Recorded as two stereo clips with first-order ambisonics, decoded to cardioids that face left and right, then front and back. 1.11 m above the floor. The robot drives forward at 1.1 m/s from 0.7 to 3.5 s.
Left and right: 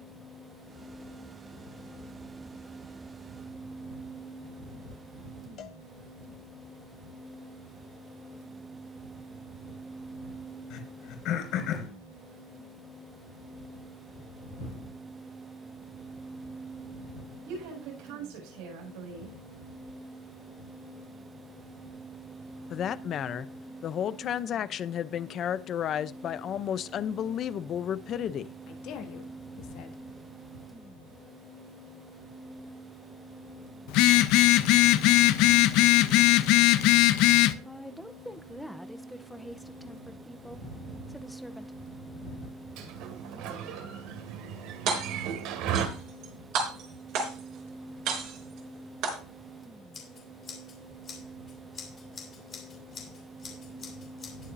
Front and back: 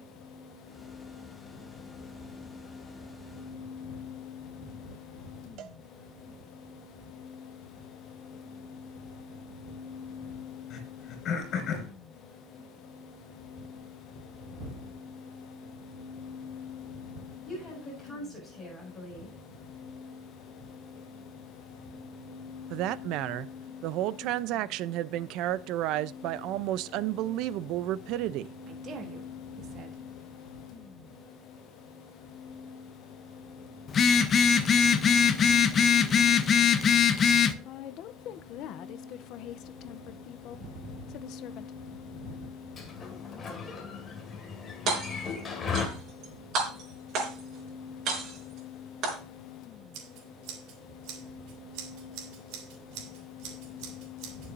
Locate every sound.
5.6 s a cowbell: 140° left, 0.8 m
10.7 s throat clearing: 55° left, 3 m
17.4 s a woman speaking: 80° right, 7.5 m
22.7 s a woman speaking: 145° left, 0.6 m
28.7 s a woman speaking: 125° left, 1.9 m
33.9 s a phone buzzing: 65° left, 0.8 m
37.6 s a woman speaking: straight ahead, 0.6 m
42.8 s a sliding door: 65° right, 2 m
44.9 s hammering: 130° right, 4 m
49.9 s scissors: 155° left, 3 m